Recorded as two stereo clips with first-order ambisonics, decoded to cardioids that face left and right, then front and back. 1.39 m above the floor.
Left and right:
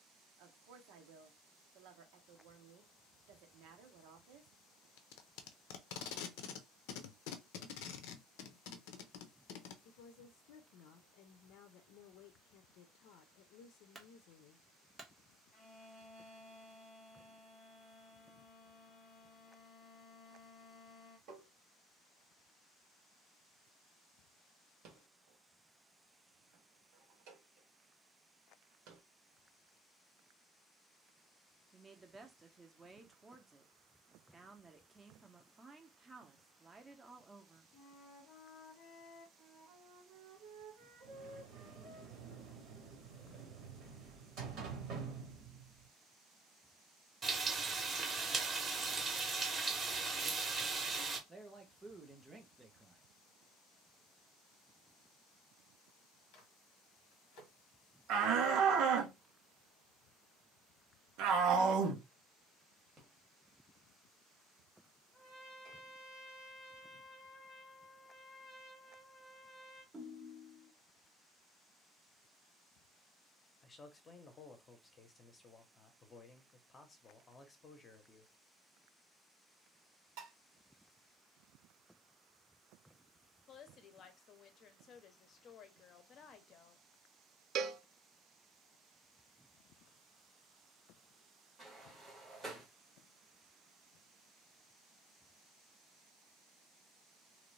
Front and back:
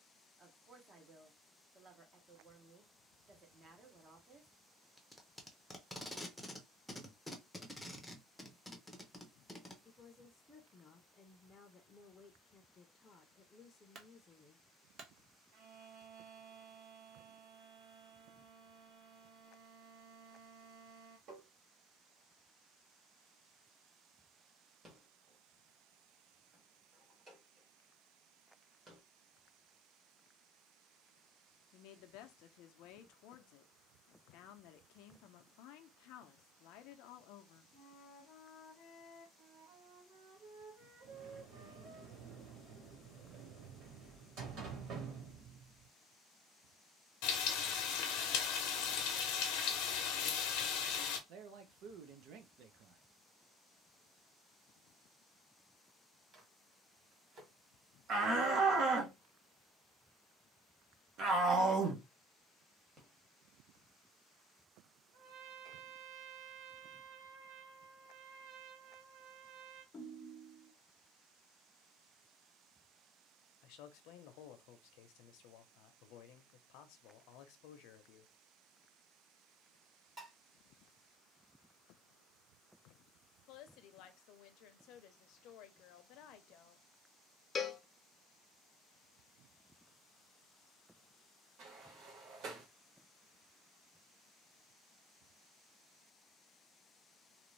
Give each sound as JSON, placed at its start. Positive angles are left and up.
{"t": 0.4, "sound": "a woman speaking", "azimuth_deg": -115, "distance_m": 1.0}
{"t": 5.0, "sound": "tape being pulled", "azimuth_deg": 85, "distance_m": 0.6}
{"t": 9.8, "sound": "a woman speaking", "azimuth_deg": 70, "distance_m": 0.5}
{"t": 13.9, "sound": "a clunk", "azimuth_deg": -160, "distance_m": 0.6}
{"t": 15.5, "sound": "a violin", "azimuth_deg": 155, "distance_m": 1.0}
{"t": 21.3, "sound": "tapping", "azimuth_deg": -140, "distance_m": 2.0}
{"t": 24.8, "sound": "a rattle", "azimuth_deg": -110, "distance_m": 1.5}
{"t": 31.7, "sound": "a woman speaking", "azimuth_deg": -10, "distance_m": 0.6}
{"t": 37.7, "sound": "a flute", "azimuth_deg": 50, "distance_m": 0.5}
{"t": 39.4, "sound": "a flute", "azimuth_deg": -145, "distance_m": 1.5}
{"t": 41.0, "sound": "a sliding door", "azimuth_deg": -140, "distance_m": 2.0}
{"t": 47.2, "sound": "frying", "azimuth_deg": -15, "distance_m": 0.7}
{"t": 51.3, "sound": "a man speaking", "azimuth_deg": -170, "distance_m": 0.7}
{"t": 56.3, "sound": "a microwave", "azimuth_deg": 115, "distance_m": 1.2}
{"t": 58.1, "sound": "a shout", "azimuth_deg": -130, "distance_m": 0.8}
{"t": 63.0, "sound": "a rattle", "azimuth_deg": -140, "distance_m": 1.3}
{"t": 65.1, "sound": "a trumpet", "azimuth_deg": 160, "distance_m": 1.1}
{"t": 69.9, "sound": "a ringtone", "azimuth_deg": -35, "distance_m": 1.0}
{"t": 73.6, "sound": "a man speaking", "azimuth_deg": 20, "distance_m": 0.7}
{"t": 80.2, "sound": "dishes clattering", "azimuth_deg": -110, "distance_m": 1.1}
{"t": 83.5, "sound": "a woman speaking", "azimuth_deg": 35, "distance_m": 0.6}
{"t": 87.5, "sound": "a cowbell", "azimuth_deg": -60, "distance_m": 0.5}
{"t": 91.6, "sound": "a sliding door", "azimuth_deg": -165, "distance_m": 1.3}